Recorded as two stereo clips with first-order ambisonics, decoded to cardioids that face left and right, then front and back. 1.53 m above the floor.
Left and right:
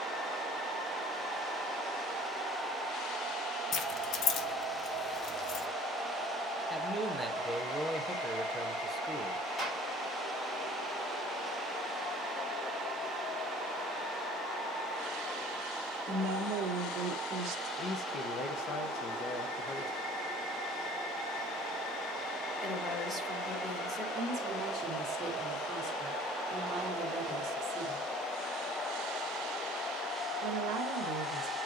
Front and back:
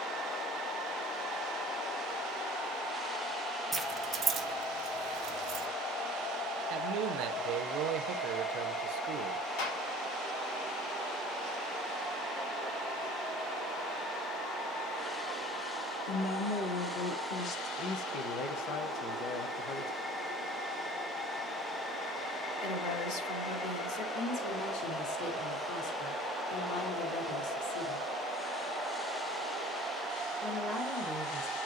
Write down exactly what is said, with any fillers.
At noon that day, Roy Hooker returned to school. The normal window east skated right aside to go up the hill. It arose from there being certain inspiration in the statement of Prosper, in mind the readiness to see. When arriving there was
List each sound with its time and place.
3.7 s keys jangling: 100° left, 0.8 m; by 5.7 s 125° left, 1.8 m
6.7 s a man speaking: 175° right, 0.7 m
9.6 s a gunshot: 5° left, 3 m
16.1 s a woman speaking: 50° right, 1.4 m
17.8 s a man speaking: 40° left, 0.9 m
22.6 s a woman speaking: 15° left, 5 m
24.1 s a woman speaking: 15° right, 2.5 m
30.4 s a woman speaking: 75° right, 1.1 m